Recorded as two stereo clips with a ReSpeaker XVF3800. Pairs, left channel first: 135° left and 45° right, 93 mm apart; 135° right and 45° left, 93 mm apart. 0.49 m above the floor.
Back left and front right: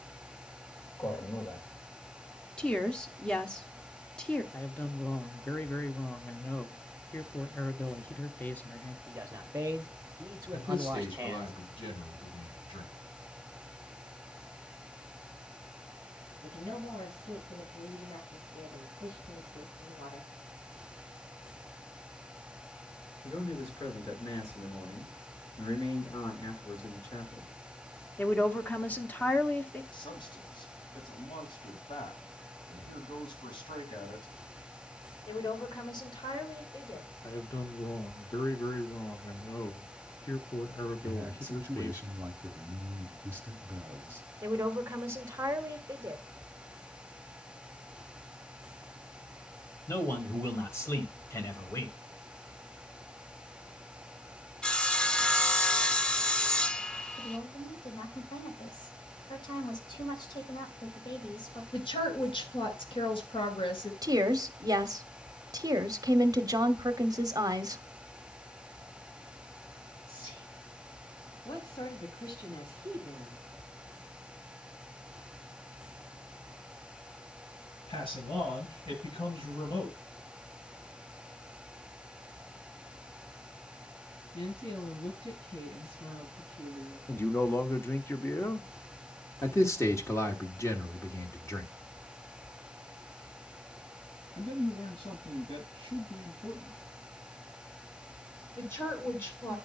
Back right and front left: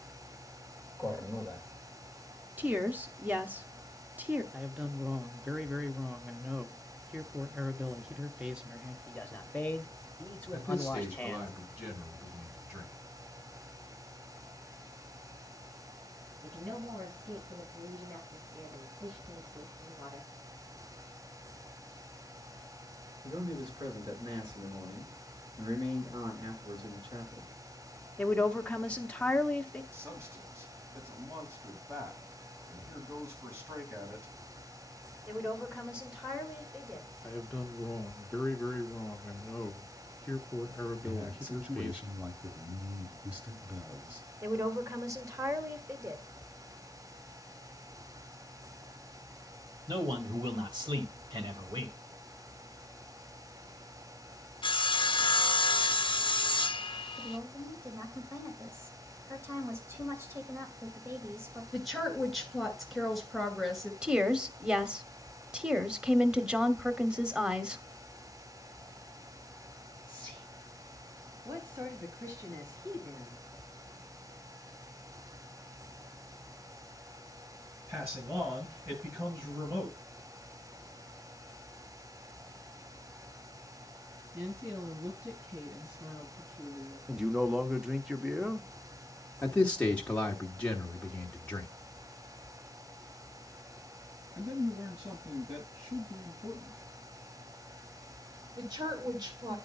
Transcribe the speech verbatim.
Cornuda. Tears, yes. Tear. I have done wrong, very, very wrong, I know. Herefore, Arabella hid her face in her hand. He does not bathe. He eats with At unwashed this stage, hands. The lack of gender doesn't drink. We can no more sit in a Parisian atmosphere than a fish can sit in water. Begonia was present at Mass in the morning and remained on afterwards in the chapel. They would overcome us entirely if they... Substance. It's a monster bat. And here goes for a strike at it. They would overcome us entirely if they did. I have done wrong, very, very wrong, I know. Herefore, Arabella hid her face. In a situation like the ringing of distant bells. They would overcome us entirely if they did. No one who will not sleep can ever wake. The old woman did not complain of this. Her time was too much taken up with the babies for... The chart which plots Carol's progress... It... Tears, yes. Tears came into John Perkins's eyes. What sort of a Christian is he then? Passing on, it becomes remote. Nancy only looked at Kate and smiled peculiarly. And you no longer drink your beer? At this stage, Calliope generally began to drink. And then you learned something that should be important. The chart which plot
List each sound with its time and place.
1.0 s a man speaking: 105° left, 2 m
2.6 s a woman speaking: 70° left, 0.9 m
4.5 s a man speaking: 105° left, 0.7 m
9.1 s a man speaking: 80° right, 0.9 m
10.5 s a man speaking: 110° left, 5 m
16.4 s a woman speaking: 90° left, 7 m
23.2 s a man speaking: 85° left, 4.5 m
28.2 s a woman speaking: 175° left, 0.8 m
29.9 s a man speaking: 105° left, 3 m
35.3 s a woman speaking: 120° left, 2 m
37.2 s a man speaking: 150° left, 0.9 m
41.0 s a man speaking: 10° right, 1.3 m
44.4 s a woman speaking: 5° left, 1.2 m
49.9 s a man speaking: 75° left, 2 m
54.6 s sawing: 145° right, 0.5 m
57.2 s a woman speaking: 105° left, 2.5 m
61.7 s a woman speaking: 130° left, 3 m
64.0 s a woman speaking: 30° right, 0.9 m
70.1 s whispering: 95° left, 5.5 m
71.5 s a woman speaking: 95° left, 3.5 m
77.9 s a man speaking: 110° left, 6.5 m
84.3 s a woman speaking: 110° left, 7 m
87.1 s a man speaking: 115° left, 0.7 m
89.4 s a man speaking: 160° left, 1.1 m
94.3 s a man speaking: 110° left, 8.5 m
98.6 s a woman speaking: 75° left, 2.5 m